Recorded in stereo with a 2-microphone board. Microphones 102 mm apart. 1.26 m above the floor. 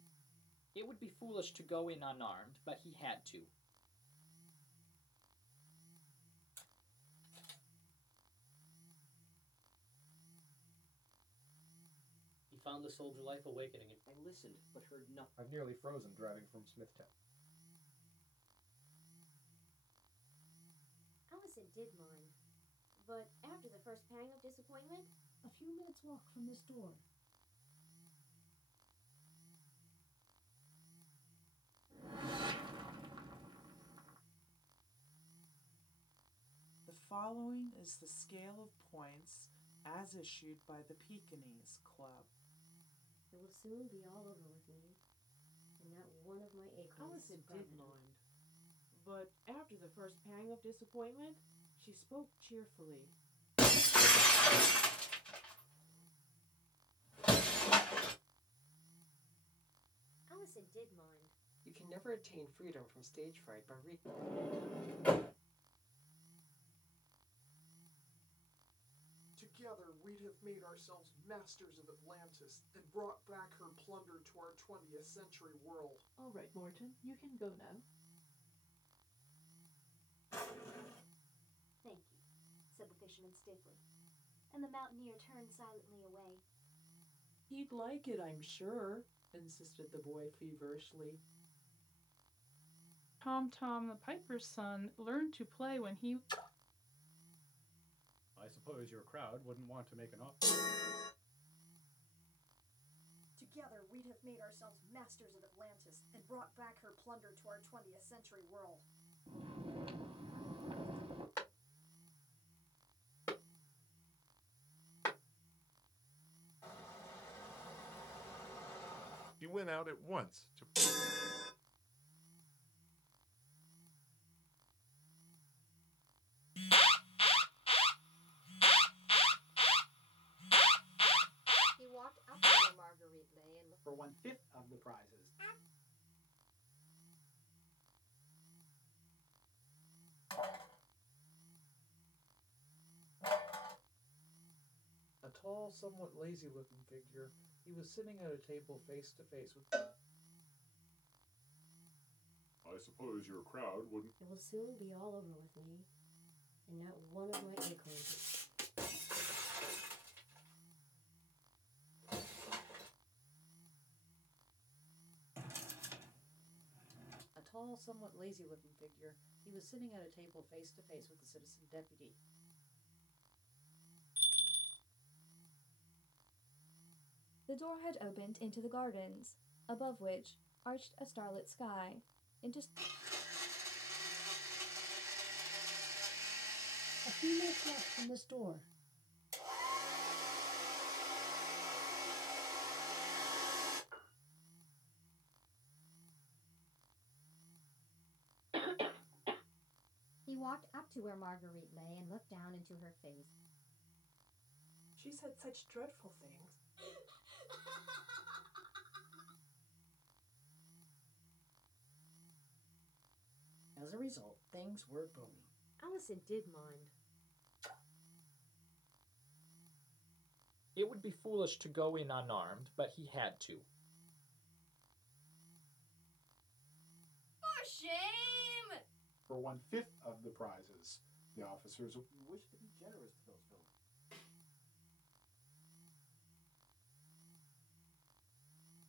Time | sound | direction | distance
0.8 | a man speaking | 65° left (ahead or behind) | 0.9 m
6.6 | a camera shutter | 20° left (ahead or behind) | 2.5 m
12.5 | a man speaking | 65° right (ahead or behind) | 1.3 m
14.1 | a man speaking | 60° left (ahead or behind) | 1.1 m
15.4 | a man speaking | 60° right (ahead or behind) | 0.7 m
21.3 | a woman speaking | 30° right (ahead or behind) | 1.5 m
25.4 | a woman speaking | 50° left (ahead or behind) | 1.1 m
31.9 | a whoosh | 50° right (ahead or behind) | 1.1 m
36.9 | a woman speaking | 55° left (ahead or behind) | 0.9 m
43.3 | a woman speaking | 15° right (ahead or behind) | 1.5 m
47.0 | a woman speaking | 15° right (ahead or behind) | 1.5 m
53.6 | breaking glass | 10° left (ahead or behind) | 1.9 m
60.3 | a woman speaking | 30° left (ahead or behind) | 1.6 m
61.6 | a man speaking | centre (ahead or behind) | 2 m
64.0 | a sliding door | 10° left (ahead or behind) | 2.5 m
69.4 | a woman speaking | 5° right (ahead or behind) | 3 m
76.2 | a woman speaking | 20° left (ahead or behind) | 0.8 m
80.3 | a drawer | 30° left (ahead or behind) | 2 m
81.8 | a woman speaking | 15° left (ahead or behind) | 2.5 m
87.5 | a woman speaking | 5° left (ahead or behind) | 2 m
93.2 | a woman speaking | 5° left (ahead or behind) | 0.8 m
96.3 | a splash | 45° left (ahead or behind) | 0.7 m
98.4 | a man speaking | 10° right (ahead or behind) | 0.9 m
100.4 | a chime | 40° left (ahead or behind) | 0.6 m
103.4 | a woman speaking | 25° right (ahead or behind) | 1.6 m
109.3 | snoring | 65° right (ahead or behind) | 1.1 m
111.4 | a clap | 25° left (ahead or behind) | 2.5 m
116.6 | a squeak | 25° left (ahead or behind) | 2.5 m
119.4 | a man speaking | 5° right (ahead or behind) | 0.6 m
120.8 | a chime | centre (ahead or behind) | 0.8 m
126.6 | an alarm | 70° left (ahead or behind) | 0.6 m
131.8 | a woman speaking | 5° left (ahead or behind) | 3 m
133.8 | a man speaking | 10° left (ahead or behind) | 1.8 m
135.4 | a child speaking | 65° left (ahead or behind) | 0.5 m
140.3 | dishes clattering | 55° left (ahead or behind) | 1.2 m
145.2 | a woman speaking | 10° left (ahead or behind) | 2.5 m
149.7 | a cowbell | 5° right (ahead or behind) | 1.3 m
152.6 | a man speaking | 25° left (ahead or behind) | 1.5 m
154.2 | a woman speaking | 75° right (ahead or behind) | 1.2 m
157.3 | writing | 25° right (ahead or behind) | 1.3 m
158.8 | breaking glass | 20° right (ahead or behind) | 2 m
165.4 | a drawer | 25° right (ahead or behind) | 1.0 m
167.3 | a woman speaking | centre (ahead or behind) | 1.8 m
174.2 | a bell | 20° right (ahead or behind) | 0.5 m
177.5 | a woman speaking | 60° left (ahead or behind) | 0.7 m
182.8 | a blender | 30° right (ahead or behind) | 1.1 m
187.1 | a woman speaking | 45° right (ahead or behind) | 0.7 m
189.3 | a hair dryer | 35° right (ahead or behind) | 2 m
193.9 | a piano | 20° right (ahead or behind) | 2 m
198.5 | a cough | 60° right (ahead or behind) | 0.8 m
200.3 | a woman speaking | 40° left (ahead or behind) | 0.6 m
205.0 | a woman speaking | 25° right (ahead or behind) | 2.0 m
206.8 | laughter | 50° right (ahead or behind) | 1.6 m
213.8 | a man speaking | 25° right (ahead or behind) | 1.2 m
215.8 | a woman speaking | 25° left (ahead or behind) | 0.6 m
217.6 | a splash | 40° right (ahead or behind) | 1.7 m
220.8 | a man speaking | 45° right (ahead or behind) | 0.6 m
227.4 | a shout | 5° right (ahead or behind) | 3 m
229.3 | a man speaking | 30° left (ahead or behind) | 2 m
232.1 | a man speaking | 25° right (ahead or behind) | 2 m
234.1 | a snare drum | 10° left (ahead or behind) | 3 m